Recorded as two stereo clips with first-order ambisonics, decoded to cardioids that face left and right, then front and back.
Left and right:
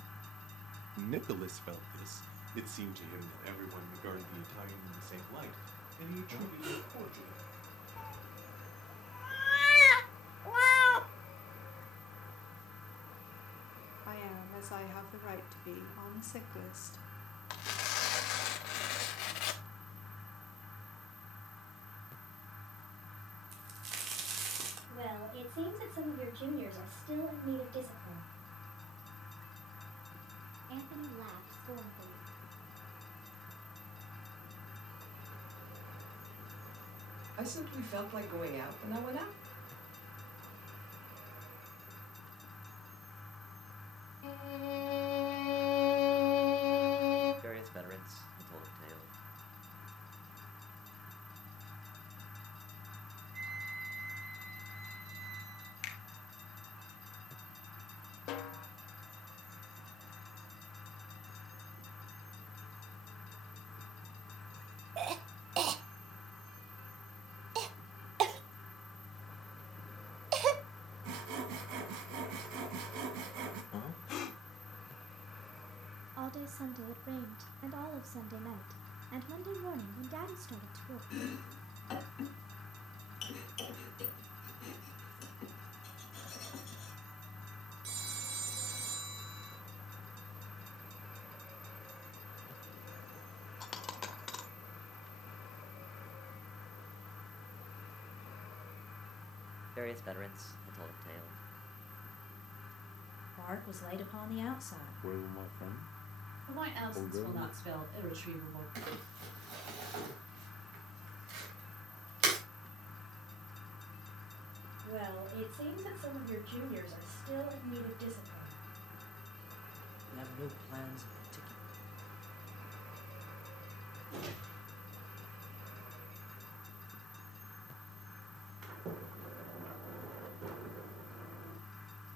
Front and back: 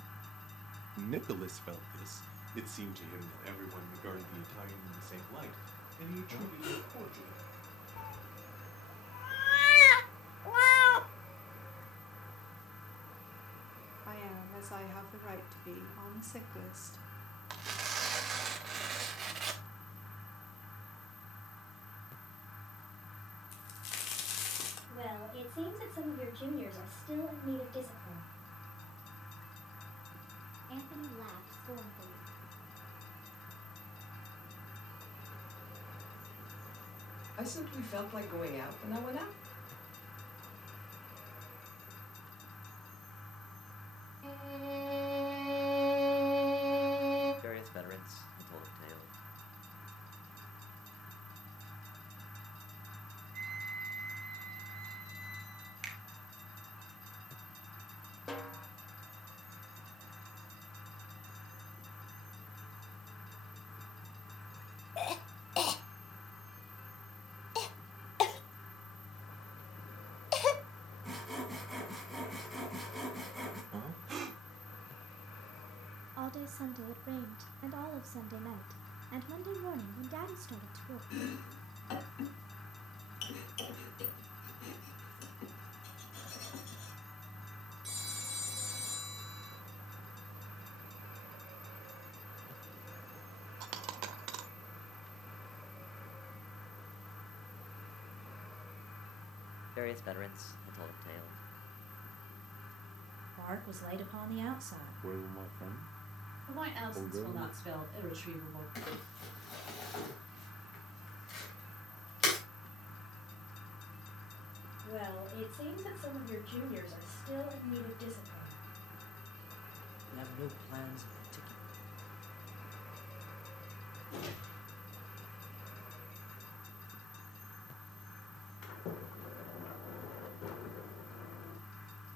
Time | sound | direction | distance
1.0 | a man speaking | 130° right | 0.5 m
6.3 | breathing | 35° right | 2 m
8.0 | a cat meowing | 15° left | 0.7 m
14.1 | a woman speaking | 85° left | 1.7 m
17.5 | tearing paper | 115° left | 1.0 m
23.5 | a crack | 40° right | 2 m
24.9 | a woman speaking | 85° right | 6 m
30.7 | a woman speaking | 105° right | 1.5 m
37.3 | a woman speaking | 75° right | 4.5 m
44.2 | a violin | 95° left | 1.4 m
47.4 | a man speaking | 15° right | 1.1 m
53.3 | a flute | 115° right | 3.5 m
55.8 | a finger snap | 110° left | 1.4 m
58.3 | a snare drum | 75° left | 0.9 m
65.0 | a cough | 50° right | 0.7 m
71.0 | sawing | 95° right | 1.8 m
73.7 | breathing | 125° left | 1.1 m
76.2 | a woman speaking | 140° right | 0.9 m
81.1 | chopping | 35° left | 2.5 m
87.8 | a phone ringing | 100° right | 6.5 m
93.6 | a dropped coin | 160° left | 1.1 m
99.8 | a man speaking | 5° right | 0.7 m
103.4 | a woman speaking | 150° left | 1.9 m
105.0 | a man speaking | 120° left | 0.8 m
106.5 | a woman speaking | 115° right | 6 m
108.8 | crumpling | 65° right | 4.5 m
114.8 | a woman speaking | 60° right | 5 m
120.1 | a man speaking | 10° left | 1.1 m
124.1 | a whoosh | 35° right | 4 m
128.6 | a sliding door | 35° right | 1.6 m